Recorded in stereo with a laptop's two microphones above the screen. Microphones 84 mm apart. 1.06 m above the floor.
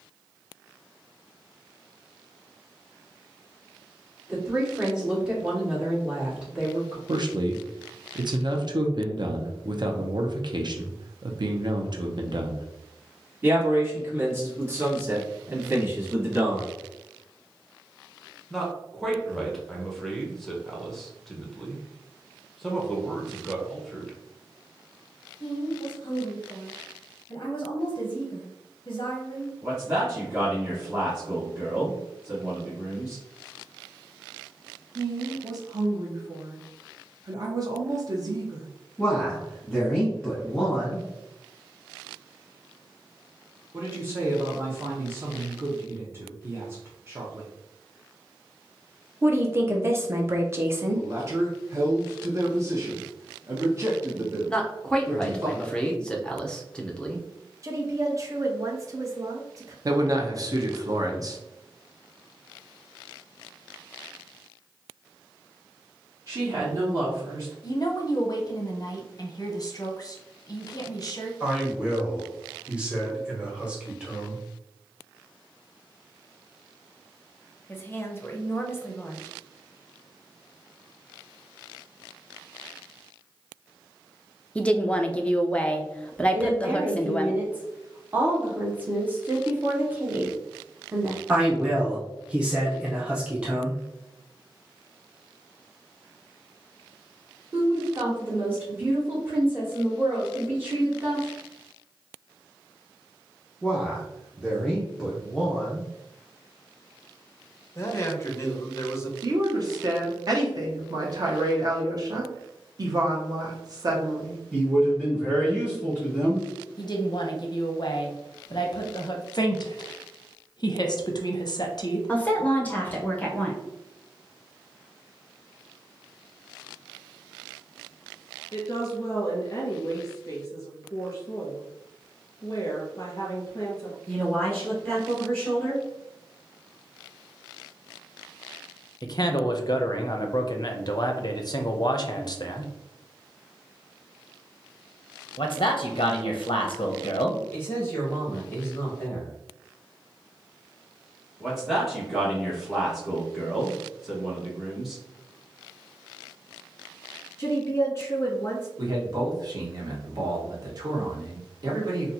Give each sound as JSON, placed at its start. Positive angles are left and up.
{"t": 4.3, "sound": "a woman speaking", "side_deg": -10, "distance_m": 1.8}
{"t": 7.1, "sound": "a man speaking", "side_deg": -55, "distance_m": 0.6}
{"t": 13.4, "sound": "a man speaking", "side_deg": -25, "distance_m": 1.9}
{"t": 18.5, "sound": "a man speaking", "side_deg": 5, "distance_m": 0.6}
{"t": 25.4, "sound": "a woman speaking", "side_deg": 45, "distance_m": 0.8}
{"t": 29.6, "sound": "a man speaking", "side_deg": -20, "distance_m": 1.5}
{"t": 35.0, "sound": "a woman speaking", "side_deg": -45, "distance_m": 0.8}
{"t": 39.0, "sound": "a man speaking", "side_deg": 10, "distance_m": 0.9}
{"t": 43.7, "sound": "a woman speaking", "side_deg": -30, "distance_m": 0.7}
{"t": 49.2, "sound": "a woman speaking", "side_deg": -30, "distance_m": 0.7}
{"t": 50.9, "sound": "a man speaking", "side_deg": -30, "distance_m": 0.9}
{"t": 54.5, "sound": "a man speaking", "side_deg": 10, "distance_m": 0.7}
{"t": 57.6, "sound": "a woman speaking", "side_deg": -35, "distance_m": 0.9}
{"t": 59.9, "sound": "a man speaking", "side_deg": -40, "distance_m": 0.5}
{"t": 66.3, "sound": "a woman speaking", "side_deg": -40, "distance_m": 0.9}
{"t": 67.6, "sound": "a woman speaking", "side_deg": 45, "distance_m": 0.7}
{"t": 71.4, "sound": "a man speaking", "side_deg": -15, "distance_m": 1.0}
{"t": 77.7, "sound": "a woman speaking", "side_deg": 25, "distance_m": 0.5}
{"t": 84.5, "sound": "a woman speaking", "side_deg": 15, "distance_m": 0.5}
{"t": 86.3, "sound": "a woman speaking", "side_deg": -20, "distance_m": 0.7}
{"t": 91.3, "sound": "a man speaking", "side_deg": -10, "distance_m": 0.7}
{"t": 97.5, "sound": "a woman speaking", "side_deg": -25, "distance_m": 1.0}
{"t": 103.6, "sound": "a man speaking", "side_deg": 5, "distance_m": 0.8}
{"t": 107.8, "sound": "a man speaking", "side_deg": 35, "distance_m": 0.8}
{"t": 109.2, "sound": "a woman speaking", "side_deg": -45, "distance_m": 0.9}
{"t": 114.5, "sound": "a man speaking", "side_deg": -5, "distance_m": 1.2}
{"t": 116.8, "sound": "a woman speaking", "side_deg": 50, "distance_m": 0.7}
{"t": 119.3, "sound": "a woman speaking", "side_deg": 50, "distance_m": 0.5}
{"t": 122.1, "sound": "a woman speaking", "side_deg": 15, "distance_m": 0.6}
{"t": 128.5, "sound": "a woman speaking", "side_deg": 40, "distance_m": 1.8}
{"t": 134.1, "sound": "a man speaking", "side_deg": 5, "distance_m": 1.2}
{"t": 139.0, "sound": "a man speaking", "side_deg": 50, "distance_m": 0.6}
{"t": 145.4, "sound": "a man speaking", "side_deg": 65, "distance_m": 0.6}
{"t": 147.5, "sound": "a man speaking", "side_deg": 25, "distance_m": 1.2}
{"t": 151.4, "sound": "a man speaking", "side_deg": 0, "distance_m": 1.3}
{"t": 157.4, "sound": "a woman speaking", "side_deg": 30, "distance_m": 1.9}
{"t": 158.8, "sound": "a man speaking", "side_deg": -45, "distance_m": 1.2}